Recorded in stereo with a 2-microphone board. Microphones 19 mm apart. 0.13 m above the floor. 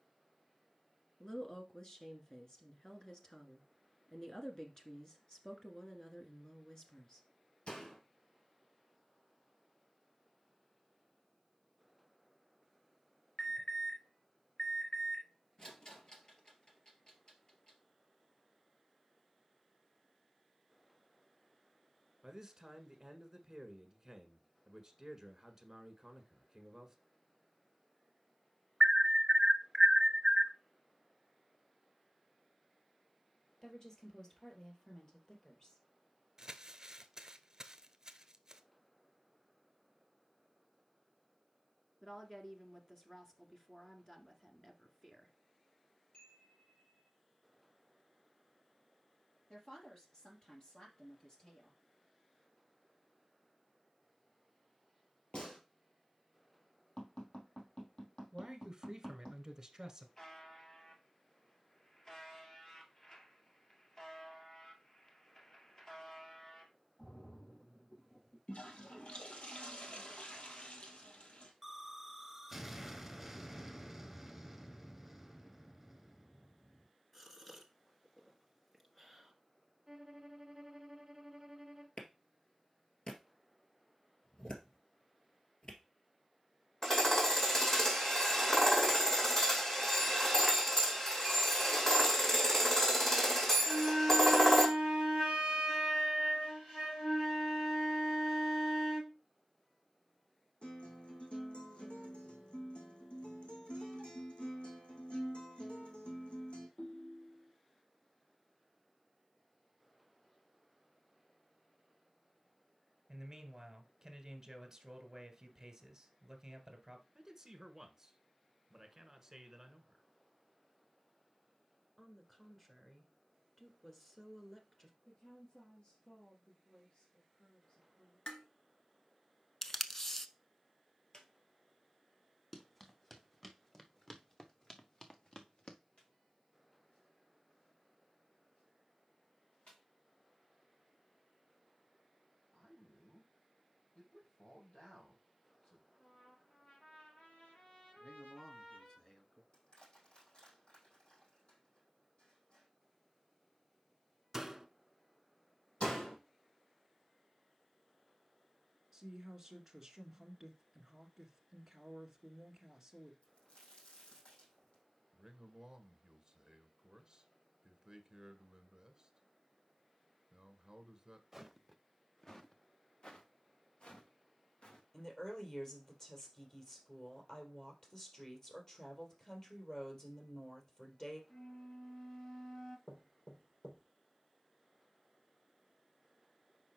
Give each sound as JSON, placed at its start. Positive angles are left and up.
{"t": 1.2, "sound": "a woman speaking", "side_deg": 35, "distance_m": 1.5}
{"t": 7.7, "sound": "a door slam", "side_deg": 60, "distance_m": 2.5}
{"t": 13.4, "sound": "an alarm", "side_deg": 30, "distance_m": 3.0}
{"t": 15.6, "sound": "a rattle", "side_deg": 45, "distance_m": 2.0}
{"t": 22.2, "sound": "a man speaking", "side_deg": -20, "distance_m": 1.5}
{"t": 28.8, "sound": "an alarm", "side_deg": -35, "distance_m": 0.9}
{"t": 33.6, "sound": "a woman speaking", "side_deg": 30, "distance_m": 2.5}
{"t": 36.4, "sound": "crumpling", "side_deg": -35, "distance_m": 0.7}
{"t": 42.0, "sound": "a woman speaking", "side_deg": 25, "distance_m": 1.5}
{"t": 46.1, "sound": "a chime", "side_deg": 60, "distance_m": 3.5}
{"t": 49.5, "sound": "a woman speaking", "side_deg": 45, "distance_m": 2.5}
{"t": 55.3, "sound": "a gunshot", "side_deg": 60, "distance_m": 3.0}
{"t": 57.0, "sound": "tapping", "side_deg": 55, "distance_m": 3.5}
{"t": 58.3, "sound": "a man speaking", "side_deg": -25, "distance_m": 1.1}
{"t": 60.2, "sound": "a buzzer", "side_deg": 35, "distance_m": 1.7}
{"t": 67.0, "sound": "a splash", "side_deg": 60, "distance_m": 4.0}
{"t": 68.5, "sound": "a toilet flushing", "side_deg": 70, "distance_m": 1.6}
{"t": 71.6, "sound": "an explosion", "side_deg": -5, "distance_m": 1.3}
{"t": 77.1, "sound": "a gasp", "side_deg": 10, "distance_m": 1.5}
{"t": 79.9, "sound": "a violin", "side_deg": -10, "distance_m": 1.2}
{"t": 82.0, "sound": "a clap", "side_deg": 40, "distance_m": 1.9}
{"t": 86.8, "sound": "hammering", "side_deg": 25, "distance_m": 1.9}
{"t": 93.7, "sound": "a flute", "side_deg": 70, "distance_m": 3.0}
{"t": 100.6, "sound": "a guitar", "side_deg": 70, "distance_m": 1.8}
{"t": 106.8, "sound": "a ringtone", "side_deg": 60, "distance_m": 1.7}
{"t": 113.1, "sound": "a man speaking", "side_deg": -25, "distance_m": 1.8}
{"t": 117.2, "sound": "a man speaking", "side_deg": -20, "distance_m": 1.3}
{"t": 122.0, "sound": "a woman speaking", "side_deg": 10, "distance_m": 1.8}
{"t": 125.0, "sound": "a woman speaking", "side_deg": 50, "distance_m": 2.5}
{"t": 128.3, "sound": "dishes clattering", "side_deg": 45, "distance_m": 1.1}
{"t": 129.6, "sound": "tape being pulled", "side_deg": 15, "distance_m": 0.5}
{"t": 131.1, "sound": "a squeak", "side_deg": 45, "distance_m": 1.4}
{"t": 132.5, "sound": "running footsteps", "side_deg": 10, "distance_m": 2.5}
{"t": 136.0, "sound": "a squeak", "side_deg": 85, "distance_m": 4.0}
{"t": 142.5, "sound": "a man speaking", "side_deg": 70, "distance_m": 5.0}
{"t": 145.9, "sound": "a trumpet", "side_deg": 65, "distance_m": 3.5}
{"t": 148.0, "sound": "a man speaking", "side_deg": 35, "distance_m": 1.3}
{"t": 149.5, "sound": "crushing", "side_deg": 60, "distance_m": 3.5}
{"t": 154.3, "sound": "a door slam", "side_deg": -20, "distance_m": 0.7}
{"t": 155.8, "sound": "a door slam", "side_deg": 70, "distance_m": 4.0}
{"t": 158.9, "sound": "a woman speaking", "side_deg": -10, "distance_m": 1.3}
{"t": 163.2, "sound": "a crack", "side_deg": 75, "distance_m": 4.5}
{"t": 165.1, "sound": "a man speaking", "side_deg": -25, "distance_m": 1.1}
{"t": 171.3, "sound": "footsteps", "side_deg": -10, "distance_m": 0.9}
{"t": 174.9, "sound": "a woman speaking", "side_deg": 30, "distance_m": 3.0}
{"t": 181.3, "sound": "a flute", "side_deg": 40, "distance_m": 0.9}
{"t": 182.9, "sound": "knocking", "side_deg": 50, "distance_m": 3.0}